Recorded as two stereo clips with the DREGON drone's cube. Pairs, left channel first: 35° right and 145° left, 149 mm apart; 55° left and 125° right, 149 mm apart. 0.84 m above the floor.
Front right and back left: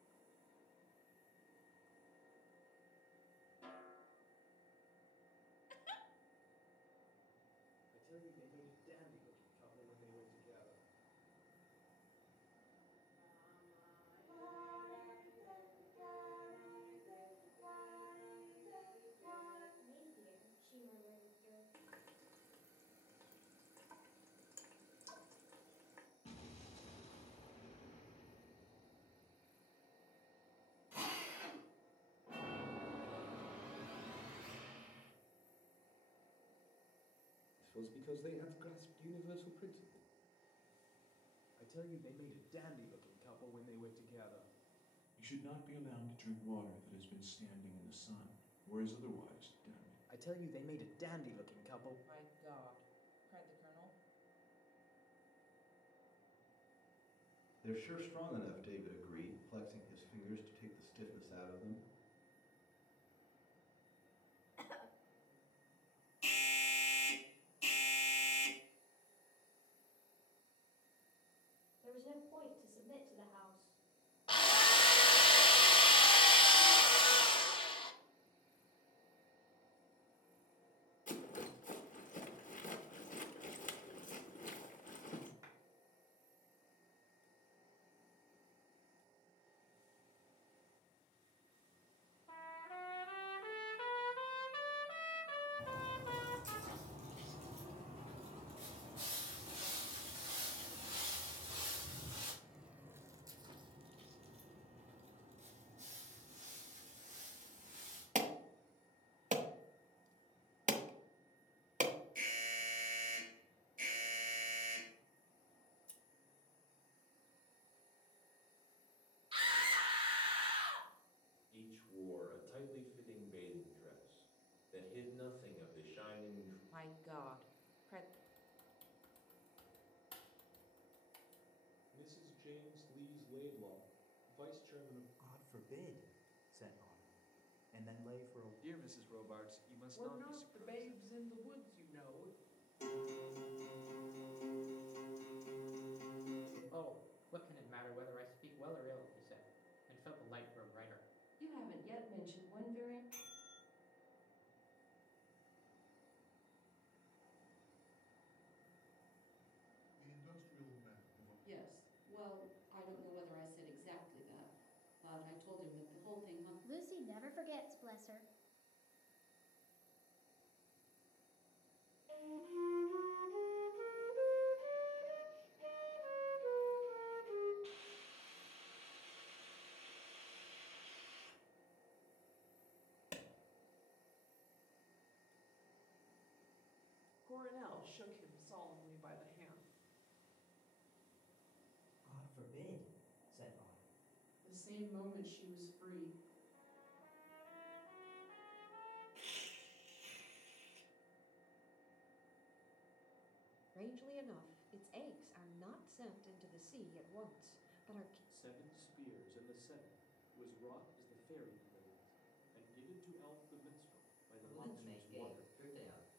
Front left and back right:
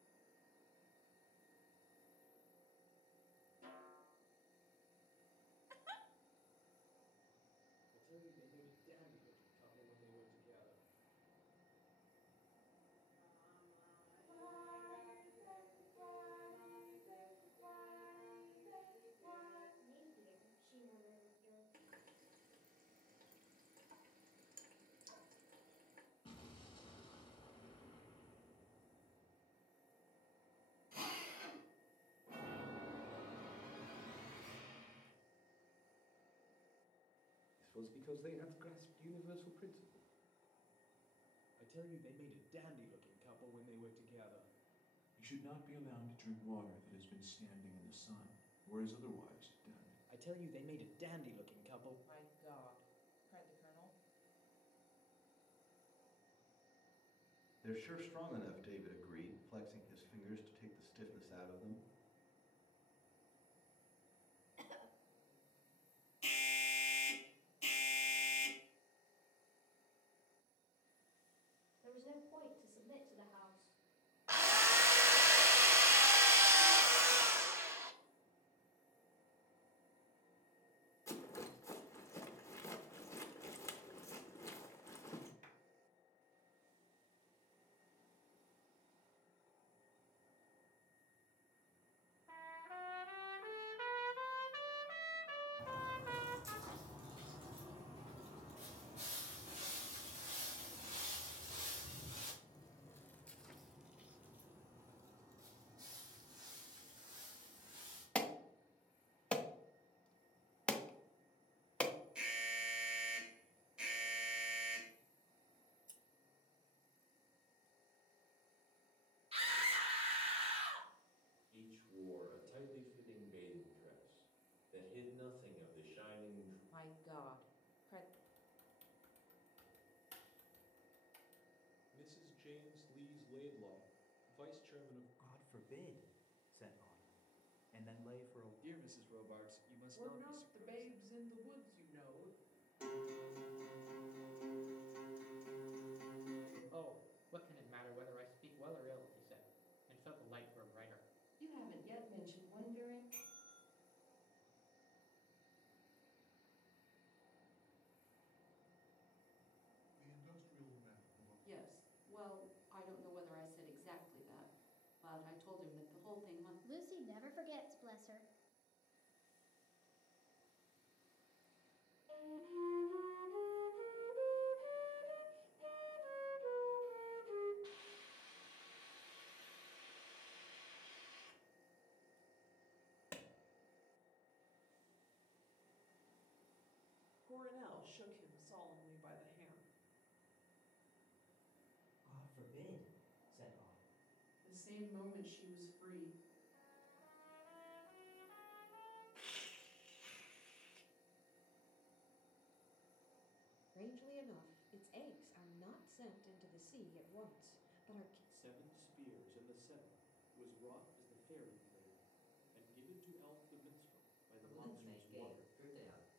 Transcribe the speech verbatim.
Facciamo dei veneziani che facciamo delle voci chiare. It was because they had grasped universal principle. I tell you, they made a dandy-looking couple when they were together. You should not be allowed to drink water that has been standing in the sun, or is otherwise damned. I tell you, they made a dandy-looking couple. My God, cried the Colonel. They're sure strong enough, David agreed, flexing his fingers to take the stiffness out of them. There was no point to submit to the house. Each wore a tightly fitting bathing dress that hid nothing of the shining... My God. Cried... Missus James Lees Laidlaw, Vice Chairman of... God forbid, said Autumn, and then lay for a... Dear Missus Robarts, you must We're not... We're not the babes in the woods, you know. Oh, what can it matter whether I speak well or ill, he said, and felt the light grow brighter. You haven't yet mentioned one very... The industrial man. Yes. Well, I don't know whether I said exactly that, but I told him that the whole thing must... Lucy never forgets, bless her. Coronel shook him solemnly by the hand. God forbid, said Autumn. The same moment she was free. Strangely enough, its eggs are not sent into the sea at once, but are... Seven spears, and the seventh was wrought as the fairy blade, and given to Elf the minstrel by the monster's water.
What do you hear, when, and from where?
3.6 s a snare drum: 115° right, 1.6 m
5.7 s a giggle: 55° right, 0.5 m
7.9 s a man speaking: 125° right, 3.5 m
13.2 s singing: 170° right, 3.5 m
19.8 s a woman speaking: 140° right, 3.5 m
21.7 s a running tap: 140° right, 0.8 m
26.2 s an explosion: 5° left, 1.0 m
30.9 s a drill: 135° right, 1.5 m
32.3 s a chime: 130° right, 3 m
37.6 s a man speaking: 25° right, 0.9 m
41.6 s a man speaking: 90° right, 0.7 m
45.2 s a man speaking: 15° right, 0.9 m
50.1 s a man speaking: 95° right, 0.7 m
52.0 s a woman speaking: 105° left, 0.6 m
57.6 s a man speaking: 30° right, 1.5 m
64.6 s a cough: 110° right, 0.6 m
66.2 s an alarm: 10° left, 0.8 m
71.8 s a woman speaking: 160° right, 2 m
74.3 s a drill: 60° right, 0.6 m
81.1 s a rattle: 15° right, 0.7 m
85.4 s a clap: 145° right, 2.0 m
92.3 s a trumpet: 70° right, 1.1 m
95.6 s footsteps: 150° left, 1.8 m; by 102.3 s 145° right, 5 m
102.4 s footsteps: 55° left, 0.9 m; by 108.0 s 175° left, 3 m
108.2 s an alarm: 135° left, 0.7 m
112.2 s an alarm: 155° left, 1.3 m
115.9 s scissors: 115° right, 0.9 m
119.3 s a scream: 165° right, 1.7 m
121.5 s a man speaking: 110° right, 4 m
126.7 s a woman speaking: 55° left, 0.5 m
128.1 s typing on a keyboard: 85° right, 1.1 m
131.9 s a man speaking: 150° left, 0.8 m
135.2 s a man speaking: 115° left, 0.6 m
138.6 s a man speaking: 130° right, 0.8 m
139.9 s a woman speaking: 110° right, 1.8 m
142.8 s a guitar: 45° right, 1.2 m
146.7 s a man speaking: 90° right, 0.8 m
151.4 s a woman speaking: 135° right, 3.5 m
153.1 s a bell: 135° right, 3.5 m
160.0 s a man speaking: 80° right, 2.5 m
161.4 s a woman speaking: 150° left, 2 m
166.6 s a woman speaking: 165° right, 0.6 m
172.1 s a flute: 175° right, 0.6 m
177.6 s a hiss: straight behind, 1.5 m
183.1 s a clap: 20° right, 0.9 m
187.3 s a woman speaking: 135° right, 1.6 m
192.0 s a man speaking: 140° right, 3 m
194.4 s a woman speaking: 150° right, 2.5 m
196.5 s a trumpet: 165° right, 3.5 m
199.2 s laughter: 140° left, 0.8 m
203.8 s a woman speaking: 60° left, 0.5 m
208.3 s a man speaking: 95° right, 1.4 m
214.4 s a man speaking: 80° right, 1.9 m